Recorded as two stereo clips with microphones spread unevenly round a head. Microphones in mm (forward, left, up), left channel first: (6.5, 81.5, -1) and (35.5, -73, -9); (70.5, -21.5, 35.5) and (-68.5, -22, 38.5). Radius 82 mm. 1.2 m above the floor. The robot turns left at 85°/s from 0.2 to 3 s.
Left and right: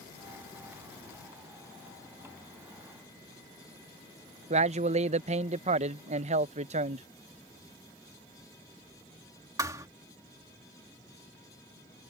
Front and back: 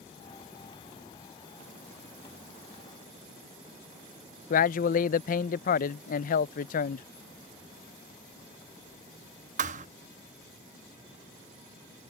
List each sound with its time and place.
4.5 s a man speaking: 30° right
9.6 s a thud: 150° right